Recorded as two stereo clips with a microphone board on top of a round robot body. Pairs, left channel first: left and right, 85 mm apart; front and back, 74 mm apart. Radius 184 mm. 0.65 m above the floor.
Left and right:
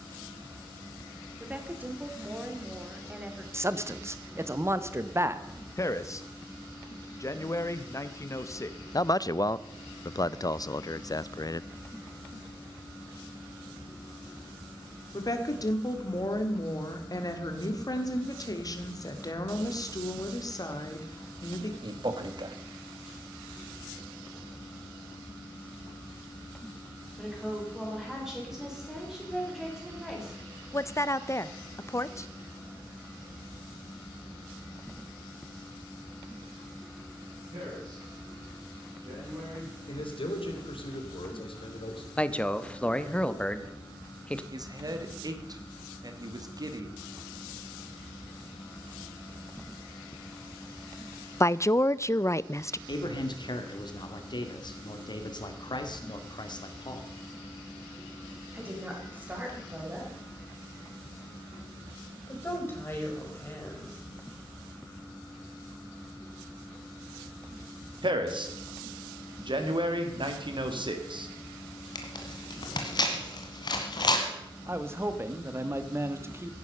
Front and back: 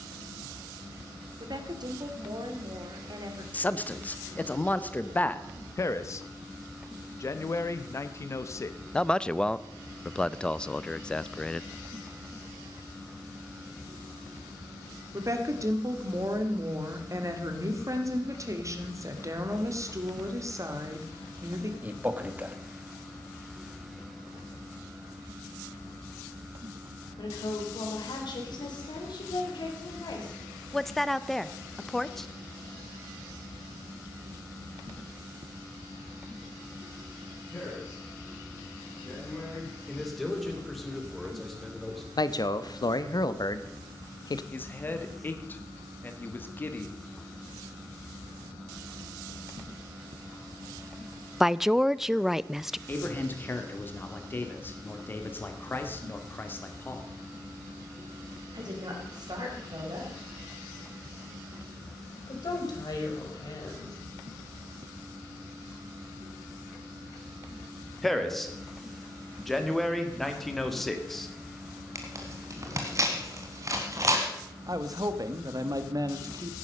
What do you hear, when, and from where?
1.4 s a woman speaking: 160° right, 2.0 m
3.5 s a man speaking: 55° right, 1.1 m
5.8 s a man speaking: 40° left, 0.9 m
8.9 s a man speaking: 70° left, 0.6 m
15.1 s a woman speaking: 135° left, 1.8 m
21.8 s a man speaking: 115° right, 1.6 m
27.2 s a woman speaking: 5° right, 3.5 m
30.7 s a woman speaking: 85° left, 0.8 m
37.5 s a man speaking: 55° right, 7 m
39.9 s a man speaking: 90° left, 3 m
42.2 s a man speaking: 15° left, 1.0 m
44.5 s a man speaking: 60° right, 1.9 m
51.4 s a woman speaking: 100° left, 0.5 m
52.9 s a man speaking: 60° left, 2 m
58.5 s a woman speaking: 160° right, 5 m
62.3 s a woman speaking: 25° left, 4.5 m
68.0 s a man speaking: 90° right, 2 m
72.0 s tearing paper: 130° left, 1.3 m
74.7 s a man speaking: 150° right, 1.3 m